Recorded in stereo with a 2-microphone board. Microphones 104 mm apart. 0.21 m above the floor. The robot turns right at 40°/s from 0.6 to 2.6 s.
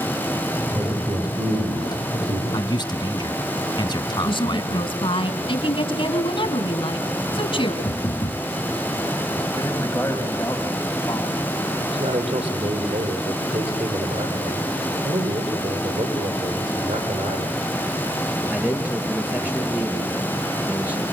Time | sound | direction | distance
0.7 | a man speaking | 170° right | 6 m
2.5 | a man speaking | 45° left (ahead or behind) | 1.4 m
4.2 | a woman speaking | 55° left (ahead or behind) | 2.5 m
7.8 | knocking | 50° left (ahead or behind) | 1.9 m
9.5 | a man speaking | 15° left (ahead or behind) | 9.5 m
11.8 | a man speaking | 80° right | 7.5 m
18.5 | a man speaking | 10° right (ahead or behind) | 4.5 m